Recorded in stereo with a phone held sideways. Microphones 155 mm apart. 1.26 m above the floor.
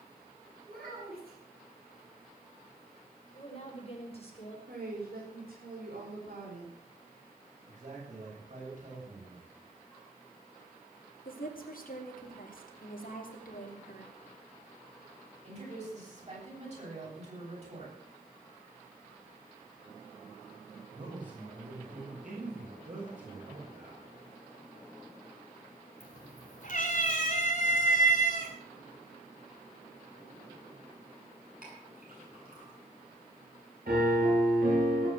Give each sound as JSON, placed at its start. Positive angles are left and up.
{"t": 0.7, "sound": "a child speaking", "side_deg": -75, "distance_m": 7.0}
{"t": 3.3, "sound": "a woman speaking", "side_deg": 40, "distance_m": 5.0}
{"t": 4.7, "sound": "a woman speaking", "side_deg": -80, "distance_m": 5.5}
{"t": 7.7, "sound": "a man speaking", "side_deg": -55, "distance_m": 7.5}
{"t": 11.2, "sound": "a woman speaking", "side_deg": 65, "distance_m": 3.5}
{"t": 15.4, "sound": "a woman speaking", "side_deg": -45, "distance_m": 8.5}
{"t": 20.9, "sound": "a man speaking", "side_deg": -55, "distance_m": 5.5}
{"t": 26.0, "sound": "a cat meowing", "side_deg": 55, "distance_m": 3.5}
{"t": 31.6, "sound": "a clink", "side_deg": -70, "distance_m": 8.0}
{"t": 33.9, "sound": "a piano", "side_deg": -75, "distance_m": 7.0}